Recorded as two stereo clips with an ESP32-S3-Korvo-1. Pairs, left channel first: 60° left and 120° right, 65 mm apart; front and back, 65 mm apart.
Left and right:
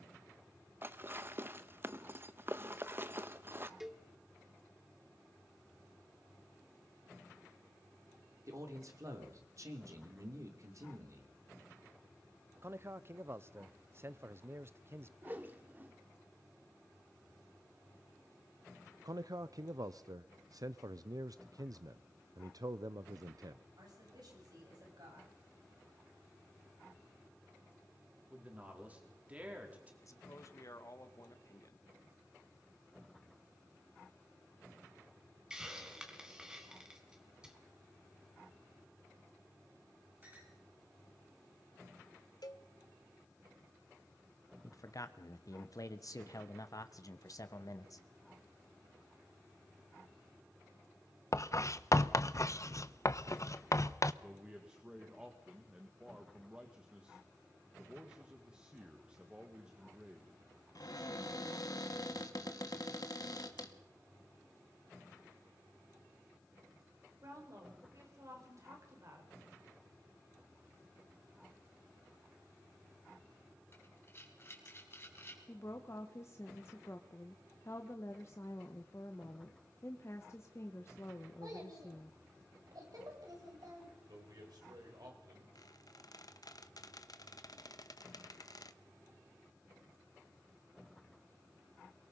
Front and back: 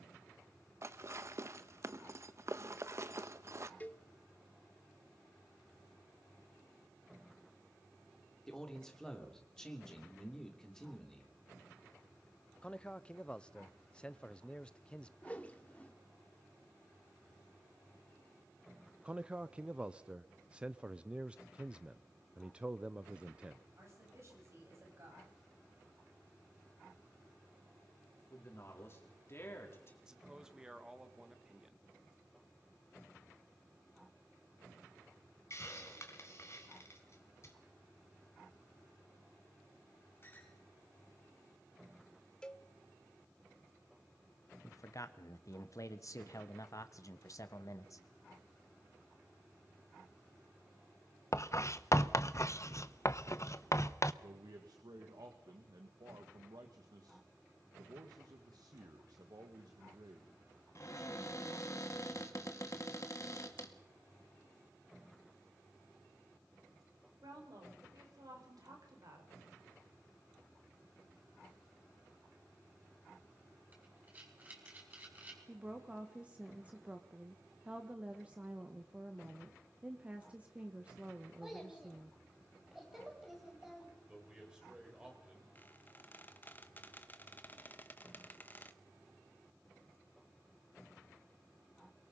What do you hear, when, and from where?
0.8 s dishes clattering: 160° right, 0.7 m
3.8 s a cowbell: 40° right, 0.8 m
8.5 s a man speaking: 80° right, 3 m
12.6 s a man speaking: 75° right, 0.6 m
15.2 s a whoosh: 65° right, 1.3 m
19.1 s a man speaking: 110° right, 0.5 m
23.8 s a woman speaking: 135° right, 9 m
28.3 s a man speaking: 50° right, 4 m
30.0 s a man speaking: 100° left, 1.6 m
35.5 s a hiss: 40° right, 3 m
40.2 s a clink: 60° right, 6 m
42.4 s a cowbell: 75° left, 1.0 m
44.6 s a man speaking: 30° left, 1.2 m
51.3 s writing: 30° left, 0.6 m
54.2 s a man speaking: 165° left, 1.8 m
60.8 s a cupboard door: 40° left, 1.7 m
67.2 s a woman speaking: 160° right, 6 m
73.7 s breathing: 115° left, 4.5 m
75.5 s a woman speaking: 110° left, 1.3 m
81.4 s a child speaking: 95° right, 5.5 m
84.1 s a man speaking: 105° right, 5.5 m
85.5 s a squeak: 60° left, 0.9 m